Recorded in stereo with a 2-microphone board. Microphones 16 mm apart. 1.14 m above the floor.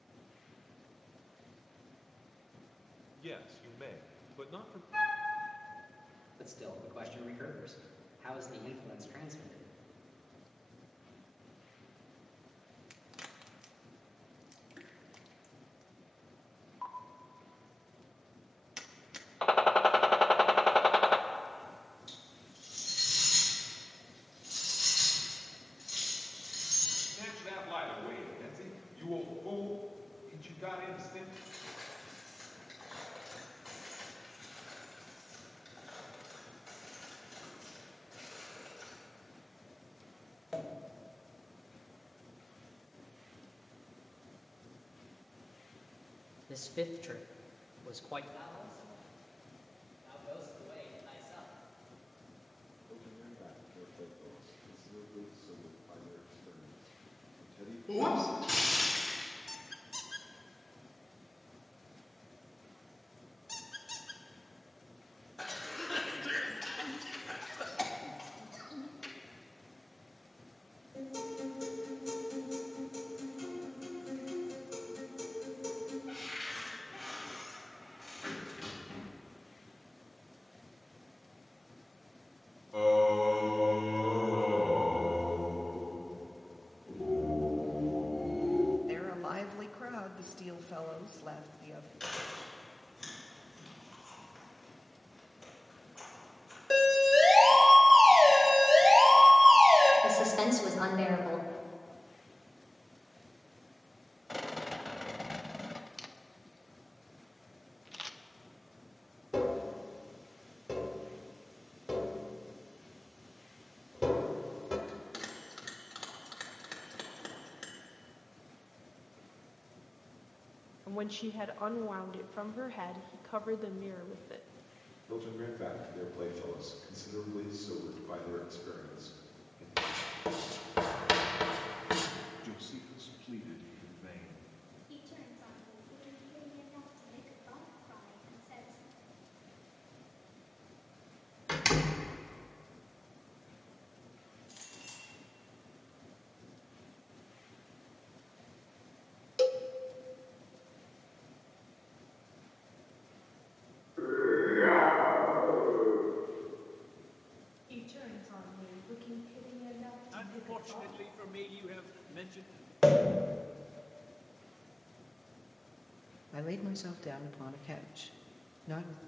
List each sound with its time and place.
3.2 s a man speaking: 20° left (ahead or behind), 0.9 m
4.9 s a flute: 20° right (ahead or behind), 6.5 m
6.4 s a man speaking: 40° right (ahead or behind), 2.5 m
12.9 s a crack: 55° right (ahead or behind), 1.1 m
19.4 s a gunshot: 70° left (ahead or behind), 0.6 m
22.1 s cutlery clinking: 40° right (ahead or behind), 5.5 m
27.2 s a man speaking: 35° right (ahead or behind), 4 m
31.3 s keys jangling: 60° right (ahead or behind), 5 m
34.2 s keys jangling: 80° left, 4.5 m
40.5 s a pop: 20° right (ahead or behind), 0.7 m
46.5 s a man speaking: 45° left (ahead or behind), 0.9 m
48.3 s a man speaking: 50° left (ahead or behind), 4.5 m
52.9 s a man speaking: 30° right (ahead or behind), 1.4 m
57.9 s breaking glass: 65° left (ahead or behind), 3.5 m
59.5 s a squeak: 45° right (ahead or behind), 1.4 m
65.4 s a cough: 75° left (ahead or behind), 2.5 m
70.9 s a guitar: 45° right (ahead or behind), 6.5 m
76.1 s a cupboard door: 60° left (ahead or behind), 2.5 m
82.7 s singing: 30° right (ahead or behind), 1.6 m
88.9 s a woman speaking: 80° right, 1.2 m
92.0 s chewing: 85° left, 5.5 m
96.7 s a siren: 5° left (ahead or behind), 3 m; by 99.9 s 10° right (ahead or behind), 4.5 m
100.0 s a woman speaking: 55° right (ahead or behind), 3 m
104.3 s a rattle: 15° right (ahead or behind), 0.8 m
106.0 s a camera shutter: 30° right (ahead or behind), 0.6 m
109.3 s tapping: 65° right (ahead or behind), 1.5 m
114.9 s a bell: 60° left (ahead or behind), 2 m
120.9 s a woman speaking: 40° left (ahead or behind), 0.6 m
125.1 s a man speaking: 10° left (ahead or behind), 3.5 m
129.8 s writing: 35° right (ahead or behind), 1.4 m
132.4 s a man speaking: 70° left (ahead or behind), 2 m
134.9 s a woman speaking: 50° left (ahead or behind), 3 m
141.5 s a door slam: 80° right, 1.1 m
144.5 s a clink: 10° left (ahead or behind), 4 m
149.4 s a cowbell: 5° right (ahead or behind), 0.6 m
154.0 s a scream: 80° left, 3.5 m
157.7 s a woman speaking: 15° left (ahead or behind), 5 m
160.1 s a man speaking: 40° right (ahead or behind), 0.8 m
162.8 s a pop: 15° left (ahead or behind), 0.7 m
166.3 s a man speaking: 45° left (ahead or behind), 0.8 m